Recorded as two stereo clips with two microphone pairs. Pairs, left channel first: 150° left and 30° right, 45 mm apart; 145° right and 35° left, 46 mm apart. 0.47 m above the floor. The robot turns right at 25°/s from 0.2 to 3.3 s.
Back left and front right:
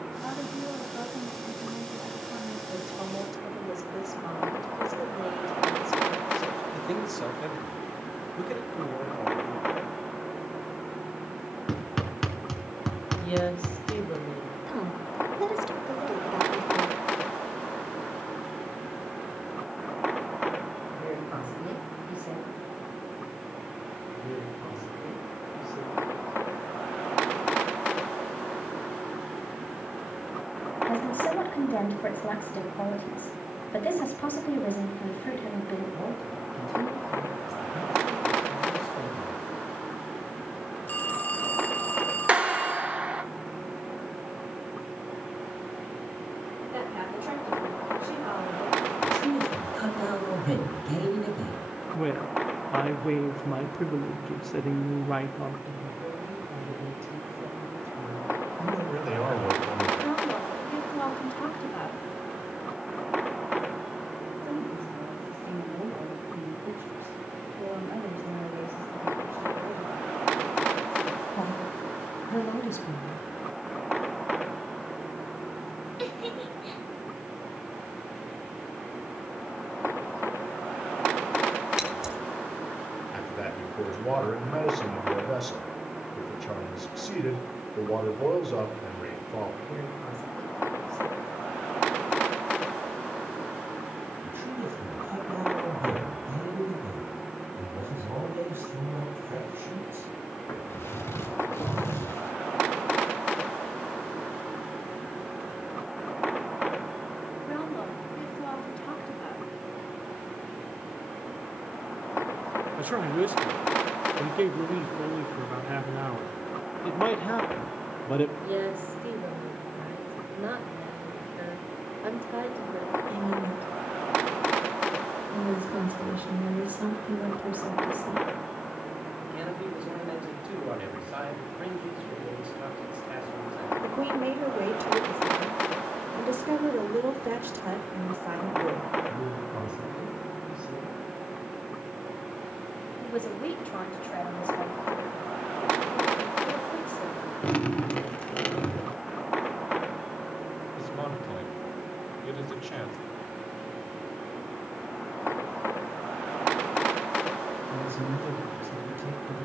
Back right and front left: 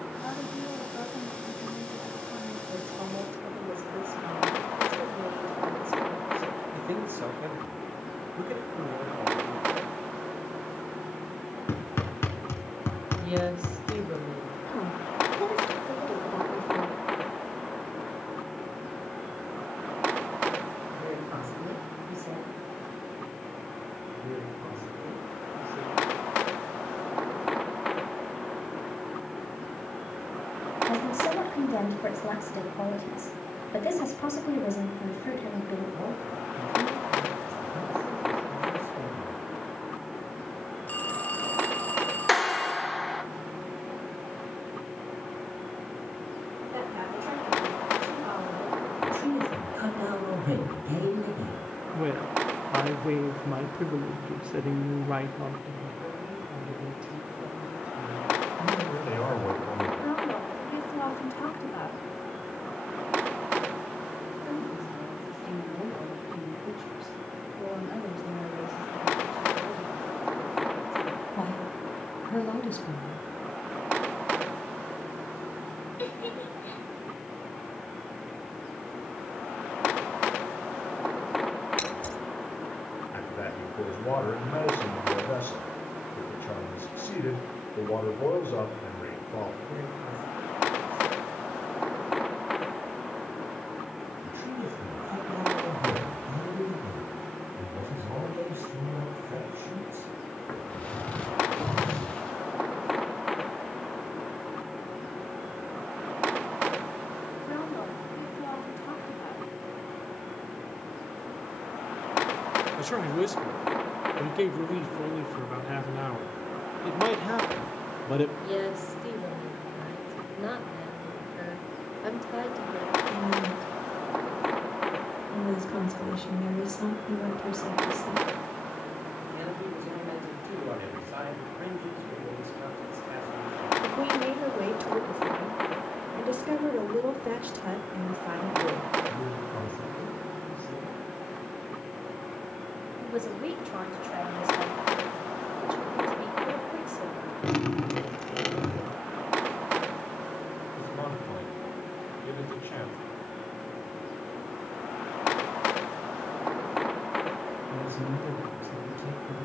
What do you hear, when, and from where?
0.2 s a woman speaking: 125° right, 1.1 m; by 2.6 s 65° right, 1.1 m
2.7 s a woman speaking: 45° left, 2.5 m; by 6.6 s 60° left, 2.5 m
6.7 s a man speaking: 65° left, 1.7 m
11.7 s hammering: 125° right, 1.9 m
13.2 s a woman speaking: 95° left, 2 m
14.7 s a woman speaking: 100° right, 1.6 m
20.9 s a woman speaking: 30° left, 7 m
24.1 s a woman speaking: 50° left, 8.5 m
30.9 s a woman speaking: 160° right, 4 m
35.9 s a man speaking: 55° left, 9.5 m
40.9 s a phone ringing: straight behind, 1.0 m
42.3 s a clap: 55° right, 1.1 m
46.7 s a woman speaking: 25° left, 9 m
49.0 s a man speaking: 65° left, 6.5 m
51.9 s a woman speaking: 75° left, 0.8 m
55.6 s a woman speaking: 30° right, 5 m
58.6 s a man speaking: 115° right, 4 m
60.0 s a woman speaking: 150° right, 2.5 m
64.4 s a woman speaking: 45° right, 3 m
71.4 s a woman speaking: 160° left, 3 m
76.0 s a giggle: 120° right, 2 m
81.8 s scissors: 100° right, 2.5 m
83.1 s a man speaking: 115° right, 3 m
89.6 s a woman speaking: 75° left, 7 m
94.2 s a man speaking: 5° left, 9.5 m
100.5 s footsteps: 155° left, 3.5 m; by 102.3 s 145° left, 3 m
107.5 s a woman speaking: 140° right, 2.5 m
112.8 s a man speaking: 55° right, 0.8 m
116.8 s a man speaking: 135° left, 0.9 m
118.4 s a woman speaking: 60° right, 1.9 m
123.1 s a woman speaking: 75° right, 3.5 m
129.2 s a man speaking: 30° left, 3 m
133.8 s a woman speaking: 10° right, 1.9 m
139.1 s a woman speaking: 95° right, 5.5 m
143.0 s a man speaking: 95° left, 2.5 m
147.4 s dripping: 160° left, 1.1 m
150.8 s a man speaking: 120° right, 3 m
157.7 s a man speaking: straight ahead, 4.5 m